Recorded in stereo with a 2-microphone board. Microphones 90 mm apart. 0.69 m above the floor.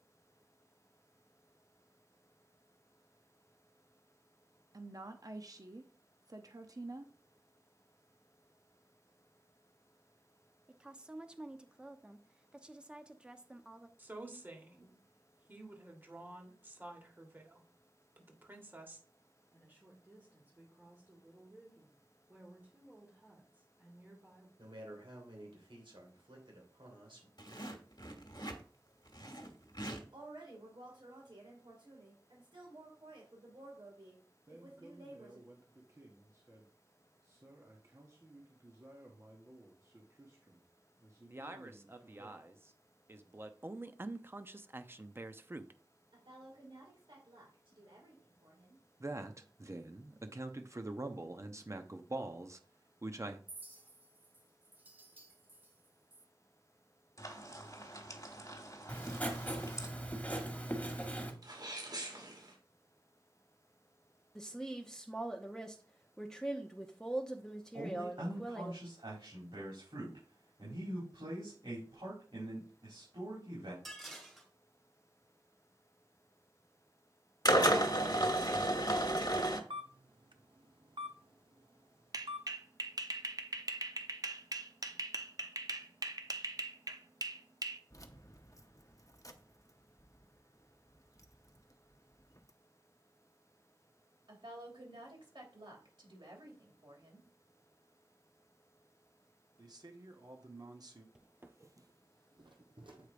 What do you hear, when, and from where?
4.7 s a woman speaking: 45° right (ahead or behind), 0.7 m
10.7 s a woman speaking: 10° right (ahead or behind), 0.8 m
14.0 s a woman speaking: 25° right (ahead or behind), 1.8 m
19.5 s a woman speaking: 25° right (ahead or behind), 2 m
24.6 s a man speaking: 70° right (ahead or behind), 3 m
27.4 s a zipper: 55° left (ahead or behind), 1.3 m
30.1 s a woman speaking: 65° right (ahead or behind), 3 m
34.5 s a man speaking: 35° right (ahead or behind), 1.4 m
41.3 s a man speaking: 25° right (ahead or behind), 0.9 m
43.6 s a man speaking: 25° right (ahead or behind), 0.6 m
46.1 s a woman speaking: 70° right (ahead or behind), 3 m
49.0 s a man speaking: 35° right (ahead or behind), 0.8 m
53.5 s a clink: 20° right (ahead or behind), 1.2 m
57.2 s frying: 40° left (ahead or behind), 1.3 m
58.9 s writing: 20° left (ahead or behind), 1.6 m
61.4 s a sneeze: 50° right (ahead or behind), 2 m
64.3 s a woman speaking: 5° left (ahead or behind), 0.7 m
67.7 s a man speaking: 70° right (ahead or behind), 4 m
73.8 s dishes clattering: 5° left (ahead or behind), 2.5 m
77.5 s a drill: 50° left (ahead or behind), 1.1 m
79.7 s a camera shutter: 75° right (ahead or behind), 0.7 m
82.1 s a clap: 45° right (ahead or behind), 0.7 m
87.9 s keys jangling: 40° left (ahead or behind), 0.8 m
94.3 s a woman speaking: 65° right (ahead or behind), 3 m
99.6 s a man speaking: 50° right (ahead or behind), 1.3 m
101.2 s footsteps: 10° right (ahead or behind), 0.8 m; by 103.1 s 70° right (ahead or behind), 1.9 m